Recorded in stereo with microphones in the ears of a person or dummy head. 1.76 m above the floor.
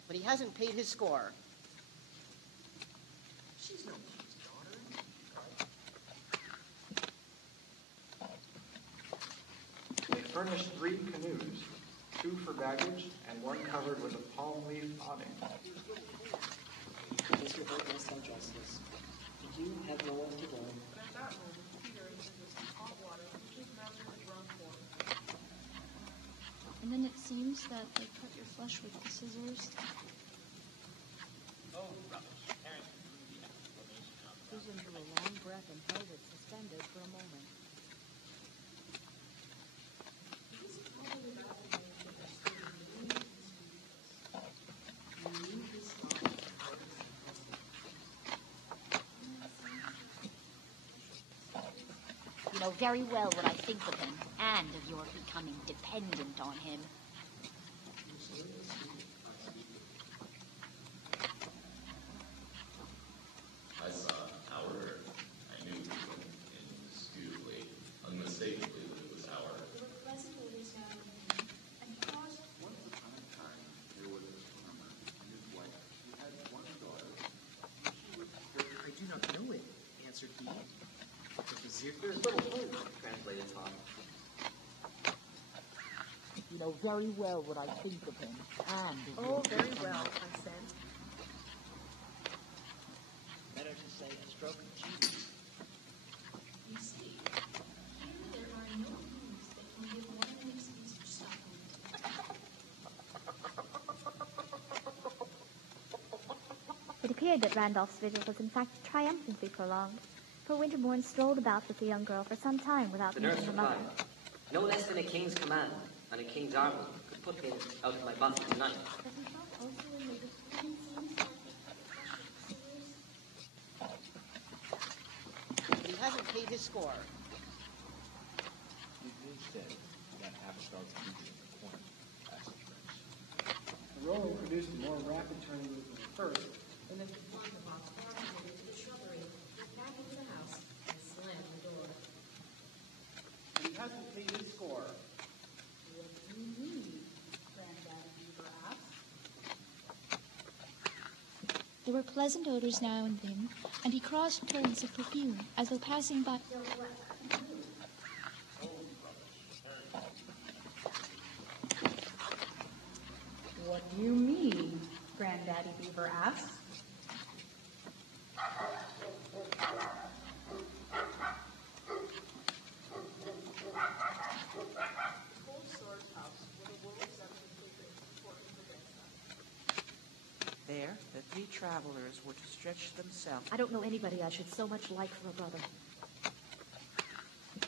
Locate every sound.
0.1 s a man speaking: 70° right (ahead or behind), 1.0 m
3.6 s a man speaking: 75° right (ahead or behind), 5.5 m
10.1 s a man speaking: 10° right (ahead or behind), 6.5 m
15.6 s a man speaking: 40° left (ahead or behind), 3.5 m
17.4 s a man speaking: 35° left (ahead or behind), 5.5 m
20.9 s a woman speaking: 5° left (ahead or behind), 4 m
26.8 s a woman speaking: 20° right (ahead or behind), 1.0 m
31.7 s a man speaking: 5° left (ahead or behind), 8 m
34.4 s a woman speaking: 10° right (ahead or behind), 0.9 m
40.5 s a woman speaking: 70° left (ahead or behind), 7 m
45.1 s a man speaking: 85° left, 7 m
49.1 s a woman speaking: 60° left (ahead or behind), 6 m
52.5 s a woman speaking: 15° right (ahead or behind), 1.0 m
58.0 s a man speaking: 65° left (ahead or behind), 5.5 m
63.8 s a man speaking: 85° right, 7.5 m
69.7 s a woman speaking: 65° right (ahead or behind), 6 m
72.6 s a man speaking: 70° right (ahead or behind), 5 m
78.8 s a man speaking: 75° left (ahead or behind), 1.9 m
82.0 s a man speaking: 15° left (ahead or behind), 6 m
86.5 s a woman speaking: 20° left (ahead or behind), 0.5 m
89.2 s a woman speaking: 15° left (ahead or behind), 1.7 m
93.5 s a man speaking: 45° right (ahead or behind), 2.5 m
95.0 s breaking glass: 60° left (ahead or behind), 4.5 m
96.7 s a woman speaking: 85° right, 8.5 m
101.9 s laughter: 20° right (ahead or behind), 2.5 m
107.0 s a woman speaking: 45° right (ahead or behind), 0.5 m
113.2 s a man speaking: 60° right (ahead or behind), 4.5 m
119.0 s a woman speaking: 70° right (ahead or behind), 2.5 m
120.5 s a woman speaking: 35° right (ahead or behind), 6.5 m
125.8 s a man speaking: 40° right (ahead or behind), 1.1 m
129.0 s a man speaking: 25° right (ahead or behind), 3 m
133.9 s a man speaking: 40° right (ahead or behind), 3.5 m
137.2 s a woman speaking: 65° left (ahead or behind), 7 m
143.6 s a man speaking: 10° right (ahead or behind), 4 m
145.8 s a woman speaking: 20° left (ahead or behind), 3.5 m
151.9 s a woman speaking: 30° right (ahead or behind), 0.6 m
156.5 s a woman speaking: 55° right (ahead or behind), 9.5 m
158.6 s a man speaking: 35° left (ahead or behind), 8 m
163.6 s a woman speaking: 40° right (ahead or behind), 2.5 m
168.4 s a dog barking: 5° left (ahead or behind), 3.5 m
175.3 s a woman speaking: 20° left (ahead or behind), 7 m
180.6 s a woman speaking: 55° right (ahead or behind), 1.0 m
183.5 s a woman speaking: 45° right (ahead or behind), 0.9 m